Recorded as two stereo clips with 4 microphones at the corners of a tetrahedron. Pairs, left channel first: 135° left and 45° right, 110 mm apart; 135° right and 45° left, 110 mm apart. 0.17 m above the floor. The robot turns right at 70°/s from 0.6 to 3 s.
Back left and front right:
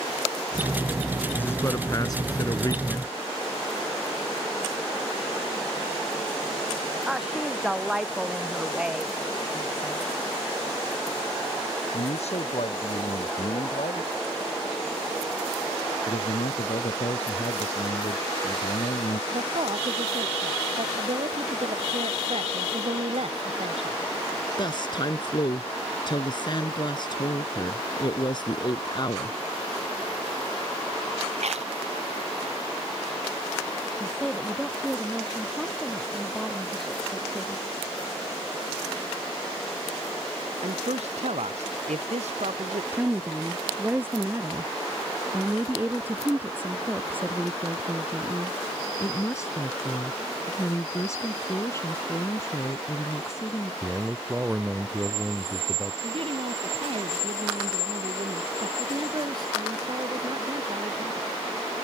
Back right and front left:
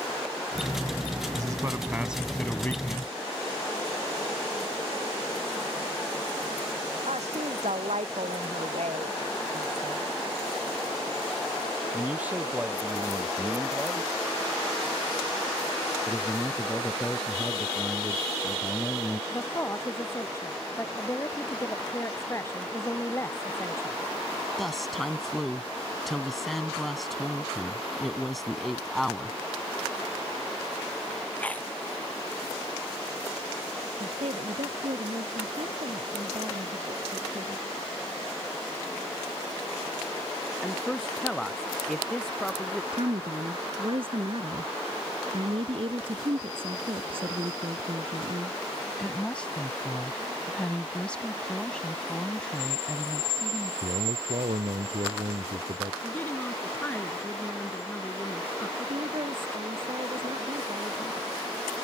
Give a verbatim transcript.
Just let it pass instead of weakening. 啊 she's delightful in her way. When you say blood, do you mean human blood? It is remarkable that those who have this language will by no means... The thought is essential, but ability to give a clear expression is only less essential. Thus time flew, till the sand glass told her it was the eighth hour. You say that you don't feel the motion happiness in the bottom of the ship, so pretty. And first tell us, if this properly... Tell me, then, what is the matter? I may be able to hint at some hope, said Wingfield very gently. It must, therefore, become increased by creation voluntary at an exceeding... The only flower known to have wings is the buck. We're getting off the tires, living under another woman's... But the neighbors, I'm sorry, does not do that.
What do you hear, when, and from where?
1.3 s a man speaking: 70° left; by 3.1 s 175° right
7.1 s a woman speaking: 40° left
11.9 s a man speaking: 120° left
16.1 s a man speaking: 145° left
19.3 s a woman speaking: 70° right
24.6 s a woman speaking: 135° left
31.3 s chewing: 60° right
34.0 s a woman speaking: 50° left
40.6 s a man speaking: 50° right
42.9 s a woman speaking: 25° left
49.0 s a woman speaking: 155° left
53.8 s a man speaking: 30° left
56.0 s a woman speaking: 65° right
58.8 s a woman speaking: 5° left